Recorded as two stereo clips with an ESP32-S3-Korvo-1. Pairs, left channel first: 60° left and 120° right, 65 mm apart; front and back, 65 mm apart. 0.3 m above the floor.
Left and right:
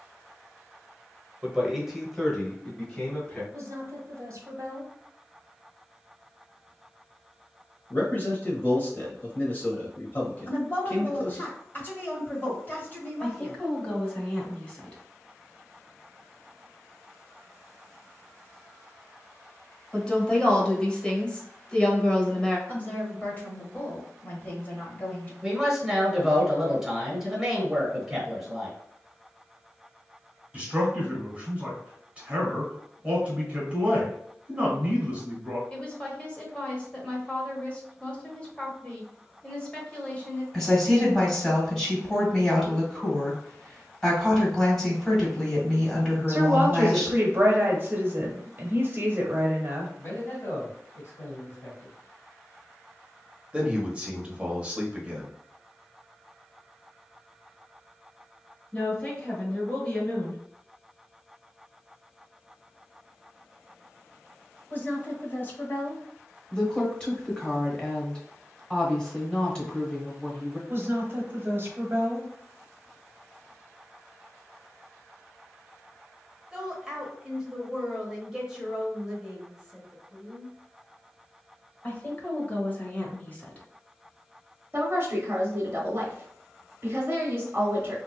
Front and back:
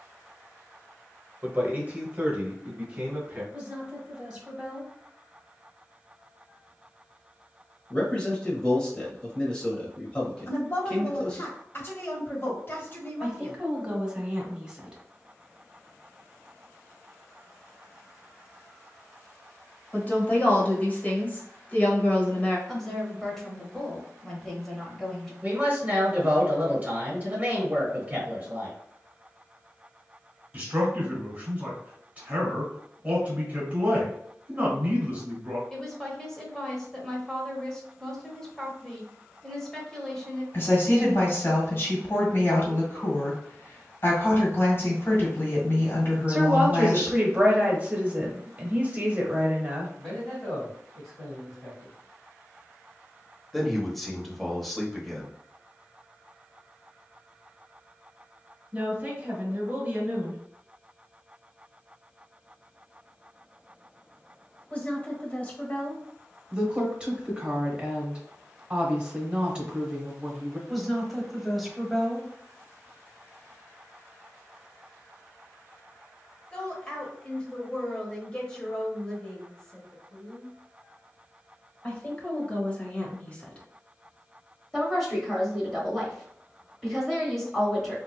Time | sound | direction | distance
1.4 | a man speaking | straight behind | 1.1 m
3.5 | a woman speaking | 115° right | 1.2 m
7.9 | a man speaking | 55° left | 1.3 m
10.5 | a woman speaking | 20° left | 1.4 m
13.2 | a woman speaking | 115° left | 1.2 m
19.9 | a woman speaking | 5° left | 1.0 m
22.7 | a woman speaking | 80° left | 1.3 m
25.4 | a man speaking | 165° left | 1.6 m
30.5 | a man speaking | 160° right | 1.6 m
35.7 | a woman speaking | 65° left | 1.1 m
40.5 | a woman speaking | 25° right | 1.9 m
46.3 | a woman speaking | 135° right | 1.1 m
50.0 | a man speaking | 85° left | 2 m
53.5 | a man speaking | 85° right | 0.9 m
58.7 | a woman speaking | 125° left | 2 m
64.7 | a woman speaking | 45° left | 1.1 m
66.5 | a woman speaking | 125° left | 1.1 m
70.7 | a woman speaking | 90° right | 1.2 m
76.5 | a woman speaking | 60° right | 1.1 m
81.8 | a woman speaking | 40° left | 1.0 m
84.7 | a woman speaking | 90° right | 1.1 m